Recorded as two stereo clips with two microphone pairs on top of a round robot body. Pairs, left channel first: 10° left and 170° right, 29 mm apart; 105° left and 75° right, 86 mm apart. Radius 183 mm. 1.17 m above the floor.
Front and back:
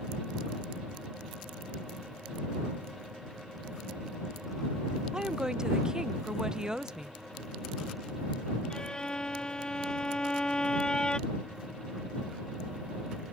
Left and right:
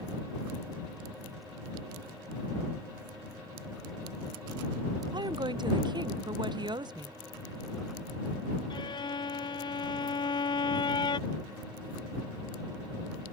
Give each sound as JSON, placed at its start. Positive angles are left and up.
{"t": 5.1, "sound": "a woman speaking", "azimuth_deg": -105}
{"t": 8.7, "sound": "a violin", "azimuth_deg": 70}